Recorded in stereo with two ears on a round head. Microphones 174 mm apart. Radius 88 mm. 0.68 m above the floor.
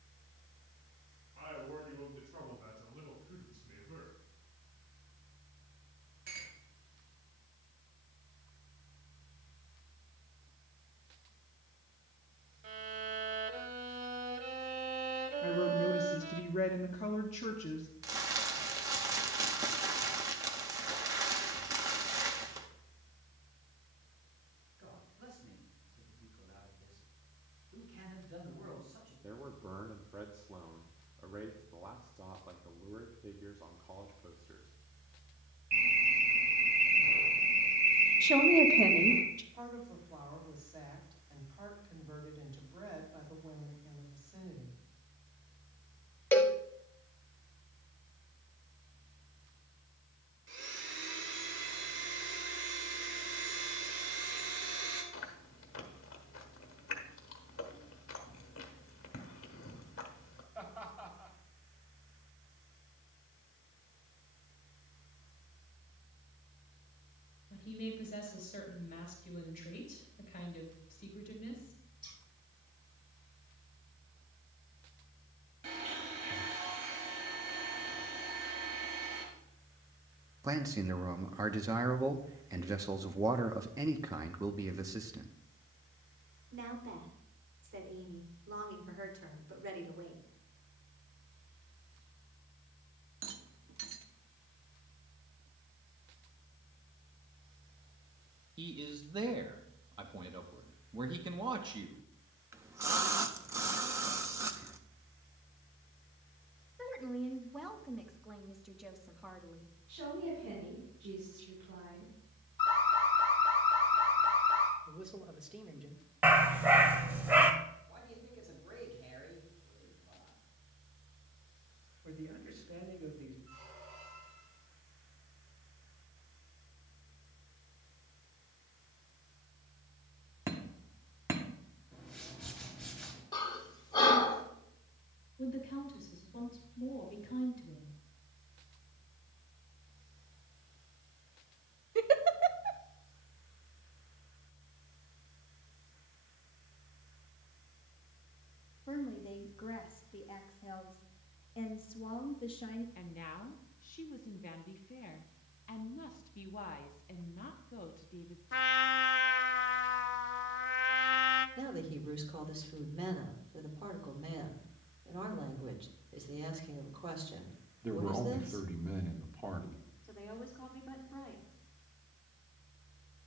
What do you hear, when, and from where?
1.4 s a man speaking: 40° right (ahead or behind), 6 m
6.3 s a clink: 55° right (ahead or behind), 3 m
12.6 s a violin: 40° right (ahead or behind), 0.7 m
15.4 s a woman speaking: 35° left (ahead or behind), 0.9 m
18.0 s crumpling: 15° right (ahead or behind), 0.8 m
24.8 s a man speaking: 75° right (ahead or behind), 3 m
29.2 s a man speaking: 15° right (ahead or behind), 0.8 m
35.7 s an alarm: 45° right (ahead or behind), 3.5 m
38.2 s a woman speaking: 20° right (ahead or behind), 1.1 m
39.5 s a woman speaking: 25° right (ahead or behind), 4 m
46.3 s a cowbell: 10° left (ahead or behind), 0.5 m
50.5 s a blender: 65° right (ahead or behind), 2.0 m
55.1 s chewing: 75° left (ahead or behind), 1.3 m
60.5 s laughter: 10° right (ahead or behind), 3 m
67.5 s a woman speaking: 40° left (ahead or behind), 3 m
72.0 s scissors: 25° right (ahead or behind), 5.5 m
75.6 s a blender: 35° right (ahead or behind), 2 m
80.4 s a man speaking: 15° right (ahead or behind), 0.7 m
86.5 s a woman speaking: 65° right (ahead or behind), 2.5 m
93.2 s a rattle: 70° right (ahead or behind), 0.9 m
98.6 s a man speaking: 25° right (ahead or behind), 0.8 m
102.5 s a splash: 15° right (ahead or behind), 0.6 m
106.8 s a woman speaking: centre (ahead or behind), 1.0 m
109.9 s a woman speaking: 75° right (ahead or behind), 4.5 m
112.6 s an alarm: 30° left (ahead or behind), 3.5 m
114.9 s a man speaking: 5° right (ahead or behind), 1.4 m
116.2 s a dog barking: 10° right (ahead or behind), 1.0 m
117.9 s a man speaking: 35° right (ahead or behind), 4 m
122.0 s a man speaking: 70° right (ahead or behind), 2 m
123.5 s a squeak: 75° right (ahead or behind), 2.5 m
130.5 s hammering: 15° right (ahead or behind), 0.9 m
131.9 s a whoosh: centre (ahead or behind), 3 m
133.3 s breathing: 20° left (ahead or behind), 1.1 m
135.4 s a woman speaking: 45° left (ahead or behind), 3 m
141.9 s a giggle: 45° right (ahead or behind), 0.6 m
148.9 s a woman speaking: 30° left (ahead or behind), 1.0 m
152.9 s a woman speaking: 45° left (ahead or behind), 0.7 m
158.5 s a trumpet: 65° left (ahead or behind), 0.6 m
161.6 s a woman speaking: 30° right (ahead or behind), 1.6 m
167.8 s a man speaking: 10° right (ahead or behind), 1.3 m
170.0 s a woman speaking: 10° left (ahead or behind), 1.9 m